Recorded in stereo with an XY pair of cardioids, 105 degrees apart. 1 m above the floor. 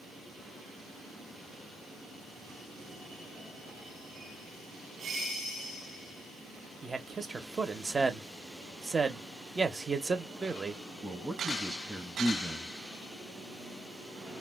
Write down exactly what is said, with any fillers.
He had kissed her foot and said, said, yes, he had said clearly. Well, what did this pair do then?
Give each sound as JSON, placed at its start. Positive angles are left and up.
{"t": 6.8, "sound": "a man speaking", "azimuth_deg": -25, "distance_m": 0.6}
{"t": 11.0, "sound": "a man speaking", "azimuth_deg": -5, "distance_m": 0.9}